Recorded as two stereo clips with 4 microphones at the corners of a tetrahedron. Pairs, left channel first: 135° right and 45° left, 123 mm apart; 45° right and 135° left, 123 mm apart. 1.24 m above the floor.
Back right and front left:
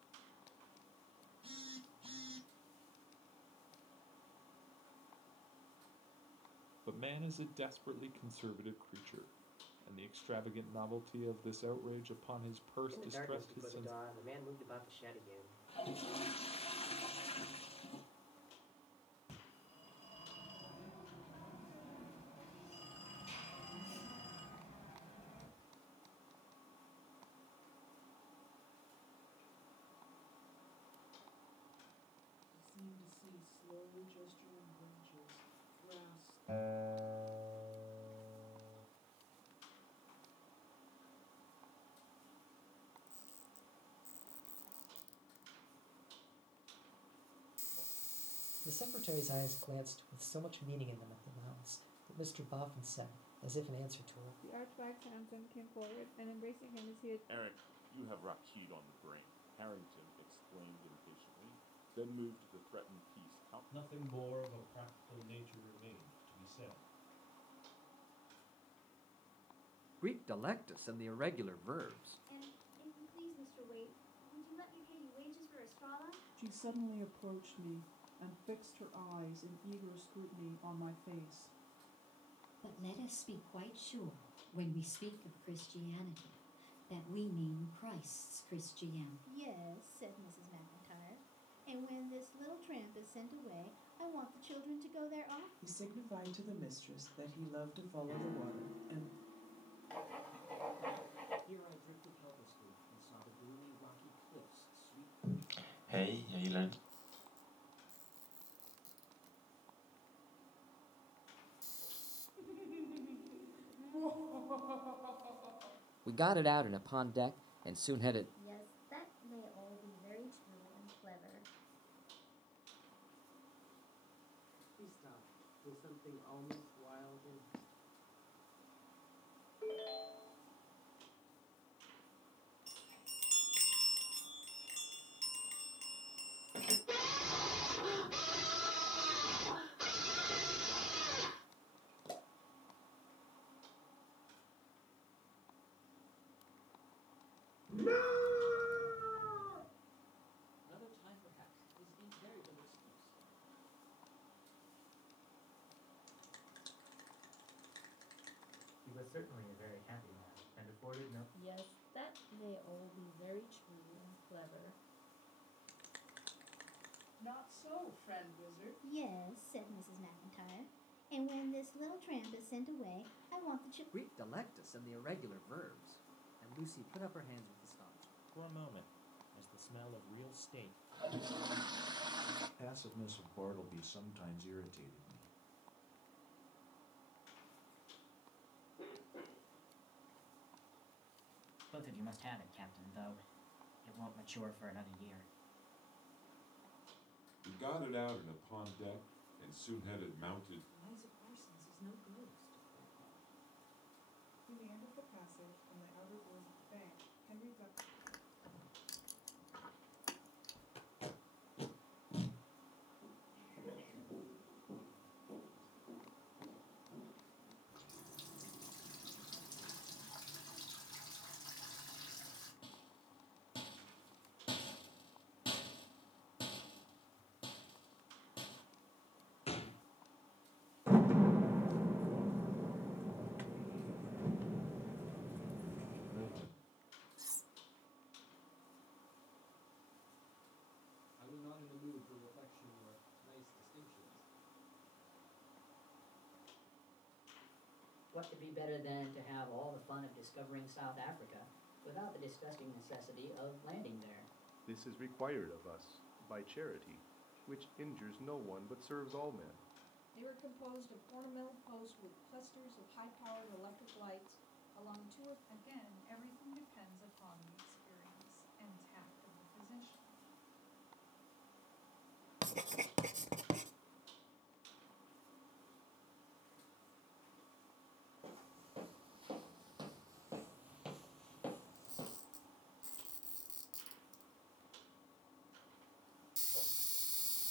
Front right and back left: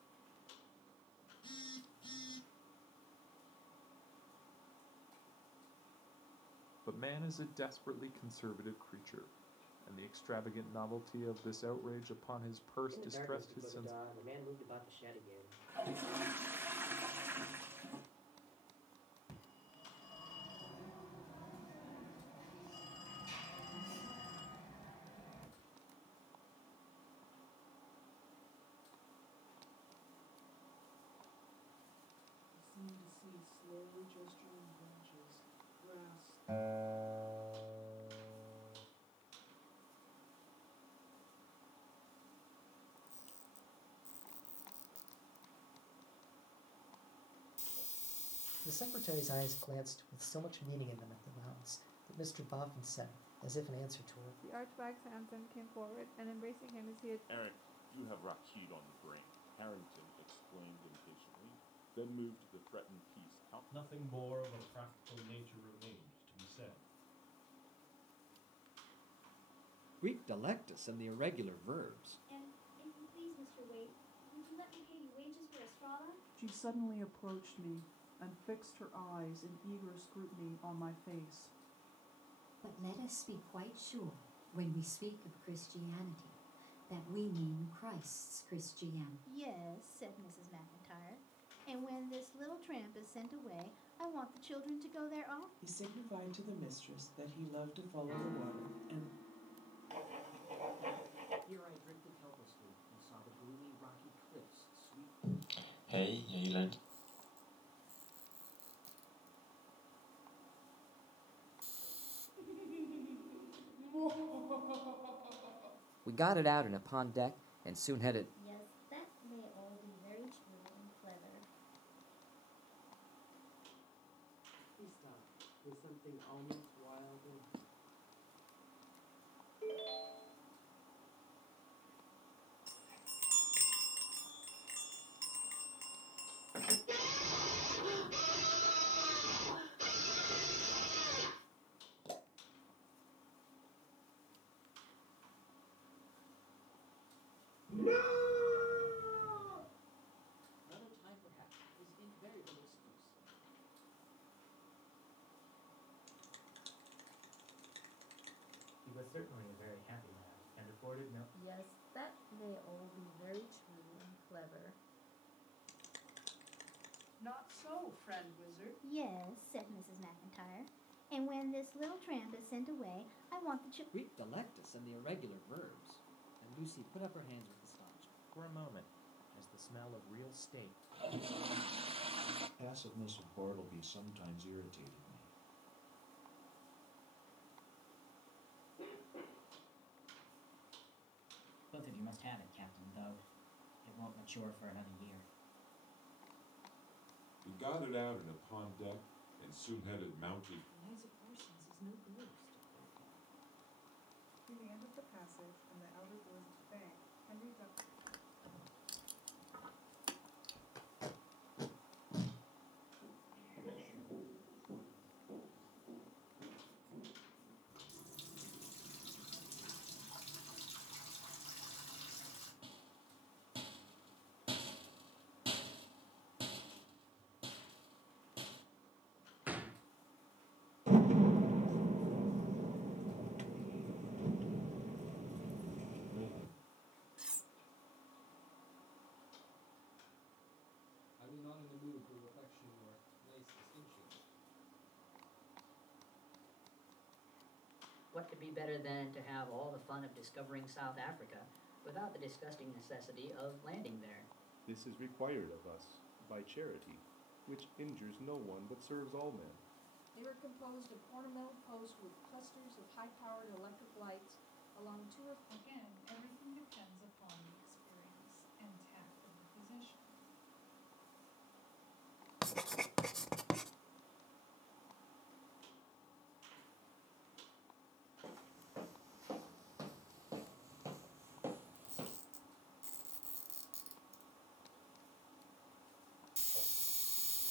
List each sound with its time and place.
1.4 s a phone buzzing: 5° left, 1.2 m
6.9 s a man speaking: 15° left, 0.8 m
12.9 s a man speaking: 140° left, 3.5 m
15.7 s a toilet flushing: 155° right, 0.6 m
19.3 s a phone ringing: 100° right, 4 m
25.6 s whispering: 170° left, 0.7 m
32.5 s a woman speaking: straight behind, 2.5 m
36.5 s a guitar: 70° left, 3.5 m
43.0 s a camera shutter: 65° right, 0.5 m
48.6 s a man speaking: 10° left, 1.4 m
54.4 s a woman speaking: 140° right, 0.7 m
57.3 s a man speaking: straight ahead, 0.8 m
63.7 s a man speaking: 125° right, 4.5 m
70.0 s a man speaking: 120° left, 0.8 m
72.3 s a woman speaking: 80° right, 3.5 m
76.4 s a woman speaking: 35° left, 1.2 m
82.6 s a woman speaking: 160° right, 2.5 m
89.3 s a woman speaking: 50° left, 1.5 m
95.6 s a woman speaking: 105° left, 2.5 m
98.1 s a piano: 130° right, 4 m
99.9 s writing: 145° left, 3.5 m
101.5 s a man speaking: 145° right, 1.9 m
105.2 s singing: 20° right, 1.6 m
106.8 s a camera shutter: 165° left, 1.3 m
112.4 s laughter: 120° left, 2.5 m
116.1 s a man speaking: 85° left, 0.5 m
118.4 s a woman speaking: 65° right, 1.7 m
124.8 s a woman speaking: 75° right, 3 m
126.5 s a squeak: 145° left, 0.6 m
129.6 s a ringtone: 75° right, 2.5 m
132.7 s a chime: 65° left, 1.3 m
136.9 s a scream: 130° left, 3.5 m
142.1 s a pop: 85° right, 2 m
147.7 s a scream: 65° right, 3.5 m
150.6 s a man speaking: 105° right, 3 m
156.1 s a finger snap: 170° left, 1.6 m
158.8 s a man speaking: 75° right, 3.5 m
161.3 s a woman speaking: 110° right, 1.6 m
165.7 s a finger snap: 30° right, 1.0 m
167.2 s a woman speaking: 140° right, 3.5 m
168.8 s a woman speaking: 125° right, 1.6 m
173.9 s a man speaking: 70° right, 1.3 m
178.3 s a man speaking: 100° right, 1.0 m
180.9 s a toilet flushing: 100° left, 0.7 m
182.6 s a man speaking: 155° left, 1.9 m
188.8 s a cough: 85° right, 1.7 m
191.7 s a man speaking: 45° right, 1.9 m
197.4 s a man speaking: 85° right, 2.5 m
200.7 s a woman speaking: 160° left, 3 m
204.5 s a woman speaking: 115° right, 2.5 m
207.8 s crushing: 175° left, 0.8 m
210.8 s tape being pulled: 100° right, 1.5 m
213.0 s footsteps: 65° right, 1.3 m; by 217.6 s 140° left, 3 m
217.7 s a running tap: 80° right, 3 m
222.6 s a rattle: straight behind, 1.7 m
229.5 s a gunshot: 150° right, 0.7 m
230.9 s a door slam: 120° left, 1.1 m
237.2 s cutlery clinking: 60° left, 0.6 m
241.2 s a man speaking: 65° right, 3 m
248.1 s a man speaking: 125° right, 4 m
254.7 s a man speaking: 125° left, 1.2 m
260.1 s a woman speaking: 95° right, 2.5 m
265.5 s a woman speaking: 70° right, 3 m
272.4 s writing: 40° left, 0.6 m
278.2 s footsteps: 70° left, 3 m; by 282.2 s 150° right, 1.5 m
281.8 s a camera shutter: 105° left, 1.5 m